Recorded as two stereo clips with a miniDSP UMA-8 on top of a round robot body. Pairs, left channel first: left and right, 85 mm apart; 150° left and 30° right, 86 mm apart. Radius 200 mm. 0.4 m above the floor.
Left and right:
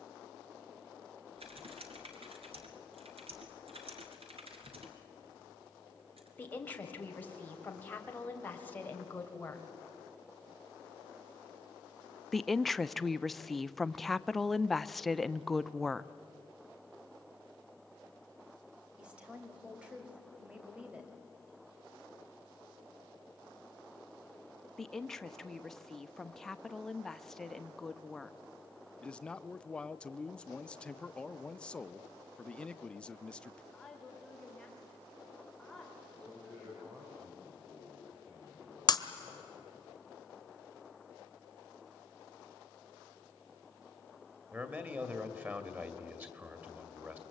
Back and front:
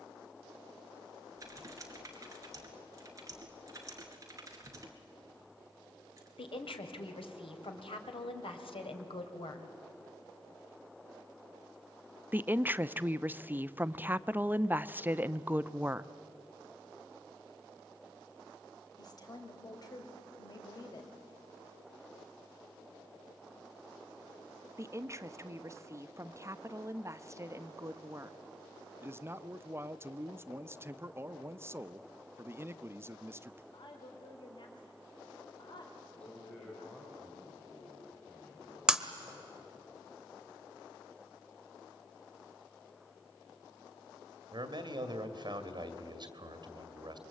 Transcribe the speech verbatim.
The interest we receive from capital invested in good work. The interest we receive from capital invested in good work. He's telling the whole truth. We believe it. The interest we receive from capital invested in good work. It is not worthwhile to lose one's temper or one's soul for the iniquities of Mister P. There are many other unfounded ideas current among the rest of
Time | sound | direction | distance
1.4 | typing on a keyboard | 85° right | 2.5 m
6.4 | a woman speaking | 160° left | 2.5 m
12.3 | a woman speaking | 5° left | 0.8 m
19.0 | a woman speaking | 170° right | 3 m
24.8 | a woman speaking | 5° left | 1.0 m
29.0 | a man speaking | 15° left | 0.9 m
33.7 | a woman speaking | 170° left | 3 m
36.2 | a man speaking | 135° right | 4 m
38.9 | breaking glass | 55° left | 1.3 m
44.5 | a man speaking | 30° right | 2 m